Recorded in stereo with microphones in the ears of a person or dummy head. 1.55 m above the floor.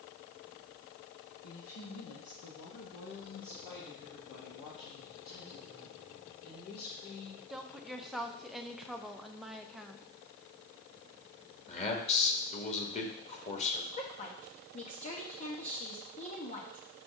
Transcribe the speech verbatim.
In a few minutes, the water boiled in spite of everybody watching it attentively, and Miss Green... Don't put yourself to any trouble on my account. Perhaps it was a bit coarser. Quick White. Make sturdy canvas shoes, clean and white.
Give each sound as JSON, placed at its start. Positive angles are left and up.
{"t": 1.4, "sound": "a woman speaking", "side_deg": 70, "distance_m": 1.0}
{"t": 7.5, "sound": "a woman speaking", "side_deg": 0, "distance_m": 0.7}
{"t": 11.7, "sound": "a man speaking", "side_deg": 35, "distance_m": 1.9}
{"t": 13.9, "sound": "a woman speaking", "side_deg": 40, "distance_m": 1.7}